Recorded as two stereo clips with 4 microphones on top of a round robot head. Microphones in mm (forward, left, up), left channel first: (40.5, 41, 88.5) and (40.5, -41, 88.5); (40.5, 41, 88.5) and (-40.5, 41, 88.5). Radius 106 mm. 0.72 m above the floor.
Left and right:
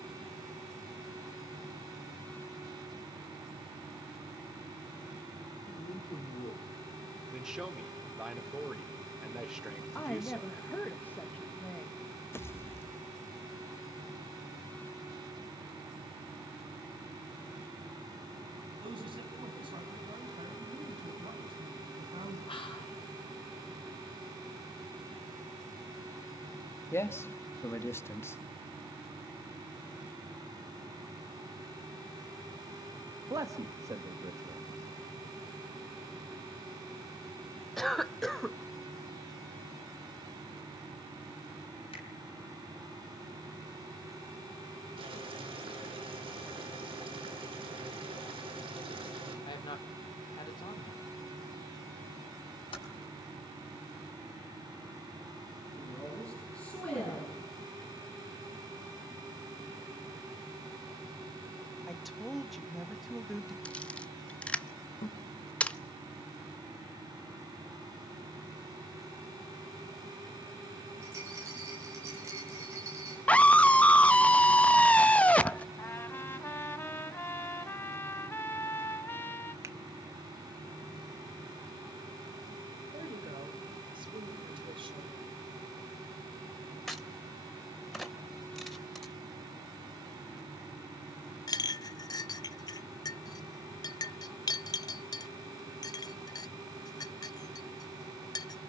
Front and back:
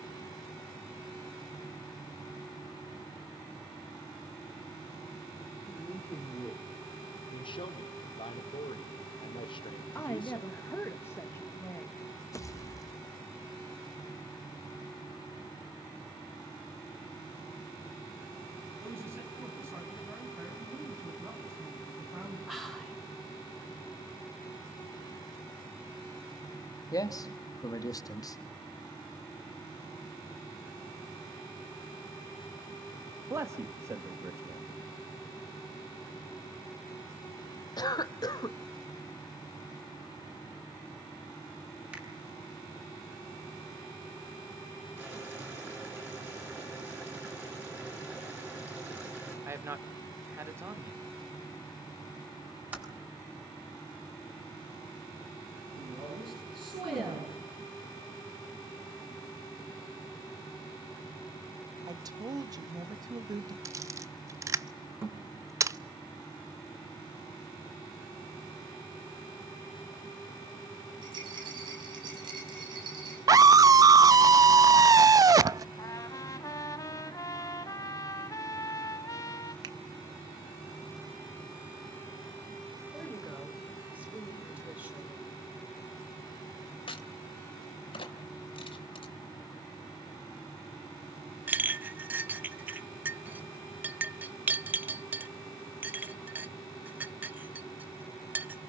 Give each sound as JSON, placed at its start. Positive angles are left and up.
{"t": 5.6, "sound": "a man speaking", "azimuth_deg": 75, "distance_m": 3.0}
{"t": 7.3, "sound": "a man speaking", "azimuth_deg": -5, "distance_m": 2.0}
{"t": 9.9, "sound": "a woman speaking", "azimuth_deg": 35, "distance_m": 1.2}
{"t": 12.3, "sound": "a pop", "azimuth_deg": 35, "distance_m": 0.7}
{"t": 18.8, "sound": "a man speaking", "azimuth_deg": -115, "distance_m": 6.5}
{"t": 22.5, "sound": "whispering", "azimuth_deg": 105, "distance_m": 5.0}
{"t": 26.9, "sound": "a man speaking", "azimuth_deg": 35, "distance_m": 1.7}
{"t": 33.3, "sound": "a man speaking", "azimuth_deg": -130, "distance_m": 1.1}
{"t": 37.8, "sound": "a cough", "azimuth_deg": 5, "distance_m": 1.1}
{"t": 41.9, "sound": "a finger snap", "azimuth_deg": 110, "distance_m": 6.5}
{"t": 45.0, "sound": "boiling", "azimuth_deg": -110, "distance_m": 9.0}
{"t": 49.5, "sound": "a man speaking", "azimuth_deg": 120, "distance_m": 1.8}
{"t": 52.7, "sound": "typing on a keyboard", "azimuth_deg": 110, "distance_m": 6.5}
{"t": 55.8, "sound": "a woman speaking", "azimuth_deg": 165, "distance_m": 7.5}
{"t": 61.9, "sound": "a woman speaking", "azimuth_deg": 180, "distance_m": 1.4}
{"t": 63.6, "sound": "a camera shutter", "azimuth_deg": 160, "distance_m": 1.0}
{"t": 65.0, "sound": "a thud", "azimuth_deg": 120, "distance_m": 6.0}
{"t": 71.0, "sound": "a rattle", "azimuth_deg": -150, "distance_m": 6.5}
{"t": 73.3, "sound": "a scream", "azimuth_deg": 160, "distance_m": 0.8}
{"t": 75.8, "sound": "a trumpet", "azimuth_deg": 35, "distance_m": 0.7}
{"t": 79.6, "sound": "a finger snap", "azimuth_deg": -145, "distance_m": 1.1}
{"t": 82.9, "sound": "a woman speaking", "azimuth_deg": -105, "distance_m": 3.5}
{"t": 86.9, "sound": "a crack", "azimuth_deg": 5, "distance_m": 2.5}
{"t": 91.5, "sound": "a clink", "azimuth_deg": 115, "distance_m": 0.6}